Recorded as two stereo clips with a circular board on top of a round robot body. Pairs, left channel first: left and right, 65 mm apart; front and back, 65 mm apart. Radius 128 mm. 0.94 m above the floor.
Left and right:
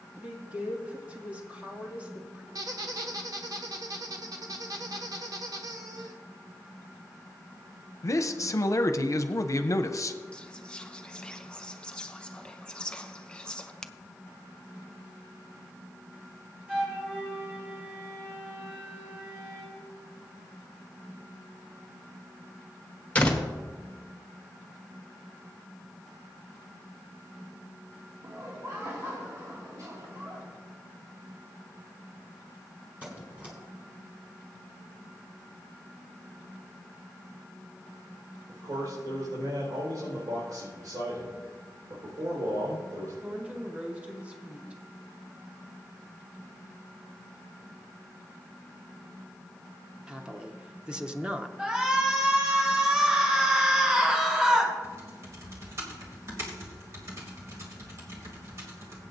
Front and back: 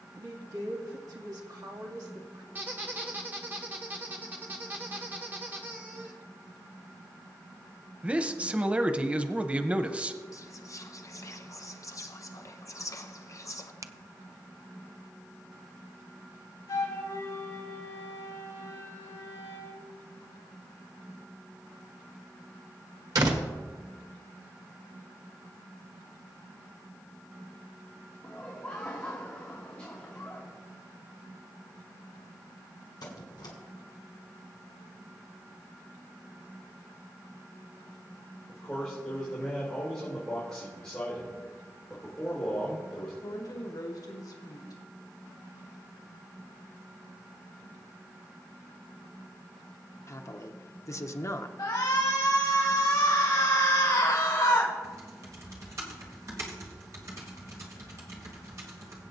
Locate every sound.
0.2 s a woman speaking: 155° right, 2.5 m
2.5 s a squeak: 115° right, 0.5 m
8.0 s a man speaking: 110° left, 0.8 m
10.3 s whispering: 20° left, 1.1 m
13.8 s a finger snap: 170° left, 0.6 m
16.7 s a flute: 30° right, 5 m
23.1 s a door slam: 160° left, 1.3 m
28.2 s laughter: 75° right, 2 m
33.0 s a squeak: 20° right, 1.5 m
38.5 s a man speaking: 80° right, 4 m
43.2 s a woman speaking: 20° right, 1.5 m
50.1 s a woman speaking: 15° right, 0.8 m
51.6 s a shout: 15° right, 2.0 m
54.8 s typing on a keyboard: 135° right, 1.7 m